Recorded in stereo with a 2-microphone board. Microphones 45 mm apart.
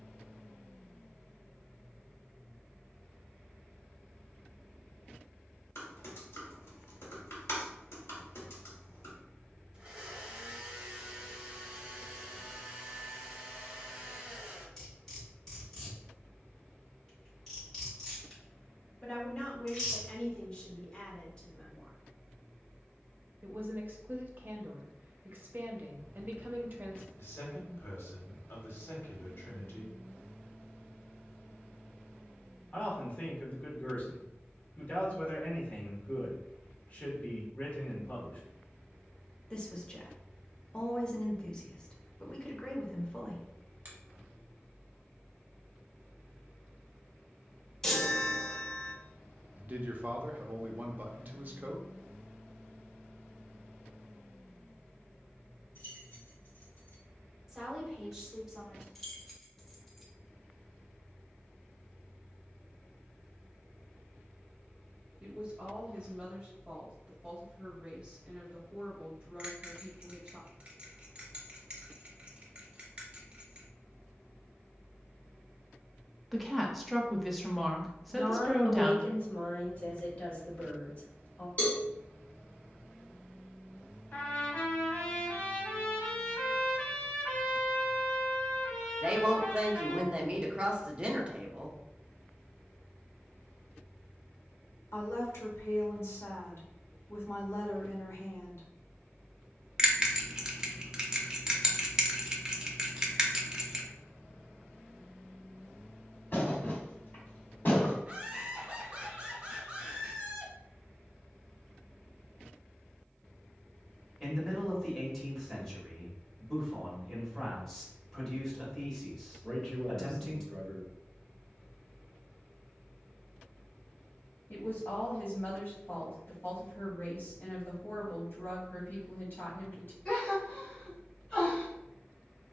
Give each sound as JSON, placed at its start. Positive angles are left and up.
{"t": 5.8, "sound": "typing on a keyboard", "side_deg": 80, "distance_m": 1.1}
{"t": 9.7, "sound": "a blender", "side_deg": -25, "distance_m": 1.4}
{"t": 14.8, "sound": "cutlery clinking", "side_deg": 5, "distance_m": 1.7}
{"t": 19.0, "sound": "a woman speaking", "side_deg": 20, "distance_m": 1.3}
{"t": 23.4, "sound": "a woman speaking", "side_deg": -45, "distance_m": 0.7}
{"t": 27.2, "sound": "a man speaking", "side_deg": 70, "distance_m": 1.0}
{"t": 32.7, "sound": "a man speaking", "side_deg": 35, "distance_m": 1.3}
{"t": 39.5, "sound": "a woman speaking", "side_deg": 20, "distance_m": 0.9}
{"t": 43.9, "sound": "a finger snap", "side_deg": -40, "distance_m": 1.0}
{"t": 47.8, "sound": "a chime", "side_deg": 10, "distance_m": 0.5}
{"t": 49.6, "sound": "a man speaking", "side_deg": -40, "distance_m": 0.5}
{"t": 55.8, "sound": "keys jangling", "side_deg": 60, "distance_m": 1.5}
{"t": 57.5, "sound": "a woman speaking", "side_deg": -5, "distance_m": 1.3}
{"t": 59.0, "sound": "keys jangling", "side_deg": 5, "distance_m": 0.6}
{"t": 65.2, "sound": "a woman speaking", "side_deg": -25, "distance_m": 1.9}
{"t": 69.4, "sound": "a bell", "side_deg": -30, "distance_m": 1.1}
{"t": 76.3, "sound": "a woman speaking", "side_deg": 0, "distance_m": 0.6}
{"t": 78.1, "sound": "a woman speaking", "side_deg": 30, "distance_m": 1.6}
{"t": 81.6, "sound": "a cowbell", "side_deg": 30, "distance_m": 1.7}
{"t": 84.1, "sound": "a trumpet", "side_deg": 35, "distance_m": 1.0}
{"t": 89.0, "sound": "a woman speaking", "side_deg": -25, "distance_m": 0.6}
{"t": 94.9, "sound": "a woman speaking", "side_deg": 80, "distance_m": 0.9}
{"t": 99.8, "sound": "a bell", "side_deg": -15, "distance_m": 0.6}
{"t": 106.3, "sound": "a thud", "side_deg": 50, "distance_m": 1.7}
{"t": 108.0, "sound": "laughter", "side_deg": -25, "distance_m": 1.5}
{"t": 114.2, "sound": "a man speaking", "side_deg": 5, "distance_m": 1.4}
{"t": 119.4, "sound": "a man speaking", "side_deg": 10, "distance_m": 1.7}
{"t": 124.5, "sound": "a woman speaking", "side_deg": 45, "distance_m": 1.6}
{"t": 130.1, "sound": "a gasp", "side_deg": 20, "distance_m": 1.5}